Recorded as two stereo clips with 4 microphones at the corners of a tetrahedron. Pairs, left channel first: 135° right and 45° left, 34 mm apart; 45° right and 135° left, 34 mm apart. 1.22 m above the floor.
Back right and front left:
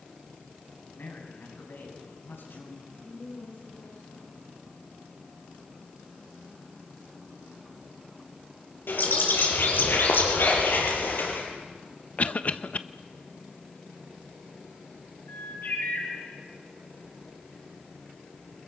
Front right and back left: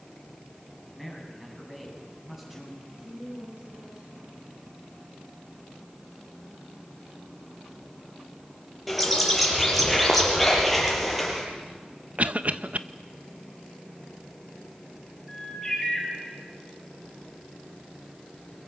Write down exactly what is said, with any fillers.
Mary and her babe must join you.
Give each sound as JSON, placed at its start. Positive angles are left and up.
{"t": 0.9, "sound": "a man speaking", "azimuth_deg": -140, "distance_m": 8.0}
{"t": 3.0, "sound": "a woman speaking", "azimuth_deg": -170, "distance_m": 8.5}
{"t": 8.9, "sound": "a bird", "azimuth_deg": -130, "distance_m": 5.5}
{"t": 12.2, "sound": "a cough", "azimuth_deg": 180, "distance_m": 1.1}
{"t": 15.3, "sound": "a bird", "azimuth_deg": -130, "distance_m": 6.5}